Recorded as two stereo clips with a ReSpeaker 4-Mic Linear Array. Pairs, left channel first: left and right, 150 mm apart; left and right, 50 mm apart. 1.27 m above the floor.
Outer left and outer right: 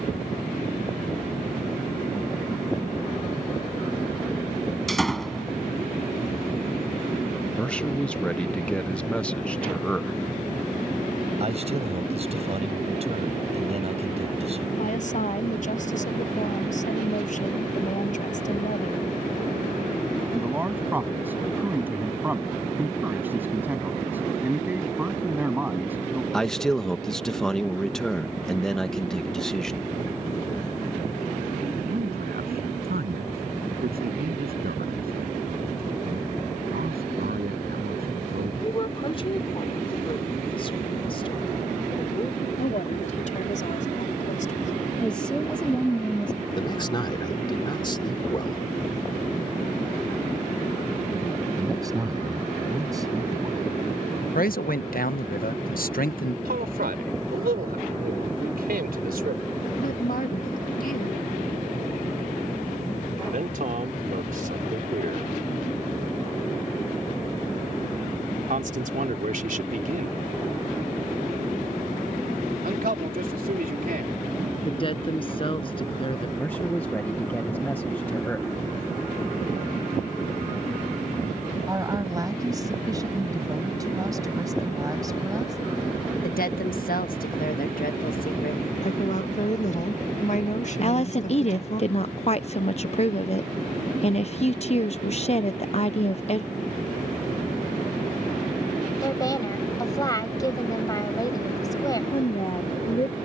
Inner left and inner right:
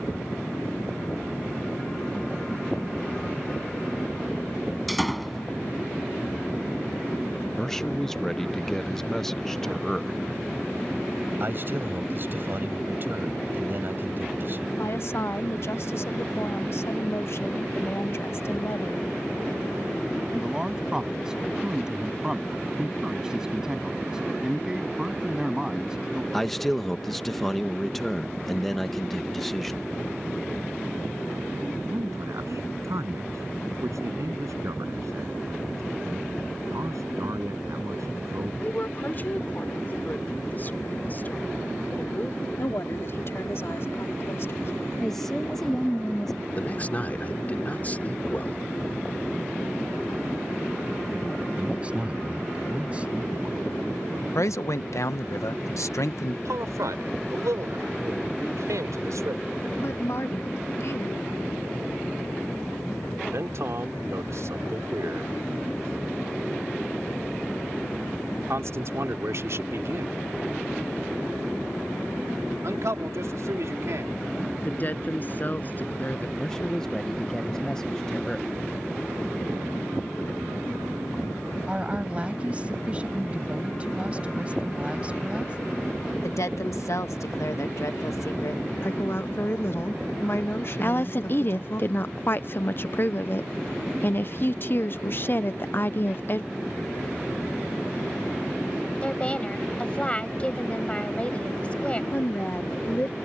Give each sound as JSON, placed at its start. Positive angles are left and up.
{"t": 4.9, "sound": "a door slam", "side_deg": 0}
{"t": 7.6, "sound": "a man speaking", "side_deg": 10}
{"t": 11.4, "sound": "a man speaking", "side_deg": -45}
{"t": 14.8, "sound": "a woman speaking", "side_deg": 55}
{"t": 20.3, "sound": "a man speaking", "side_deg": -15}
{"t": 26.3, "sound": "a man speaking", "side_deg": 5}
{"t": 31.9, "sound": "a man speaking", "side_deg": -80}
{"t": 38.6, "sound": "a woman speaking", "side_deg": 35}
{"t": 42.6, "sound": "a woman speaking", "side_deg": 55}
{"t": 45.0, "sound": "a woman speaking", "side_deg": 10}
{"t": 46.5, "sound": "a man speaking", "side_deg": 30}
{"t": 51.5, "sound": "a man speaking", "side_deg": -25}
{"t": 54.4, "sound": "a man speaking", "side_deg": 75}
{"t": 56.5, "sound": "a man speaking", "side_deg": -85}
{"t": 59.8, "sound": "a woman speaking", "side_deg": 65}
{"t": 63.3, "sound": "a man speaking", "side_deg": -65}
{"t": 68.5, "sound": "a man speaking", "side_deg": -65}
{"t": 72.6, "sound": "a man speaking", "side_deg": -70}
{"t": 74.7, "sound": "a woman speaking", "side_deg": 35}
{"t": 76.4, "sound": "a man speaking", "side_deg": 15}
{"t": 81.7, "sound": "a woman speaking", "side_deg": -25}
{"t": 86.2, "sound": "a woman speaking", "side_deg": 75}
{"t": 88.8, "sound": "a woman speaking", "side_deg": 50}
{"t": 90.8, "sound": "a woman speaking", "side_deg": 45}
{"t": 99.0, "sound": "a woman speaking", "side_deg": 25}
{"t": 102.1, "sound": "a woman speaking", "side_deg": 40}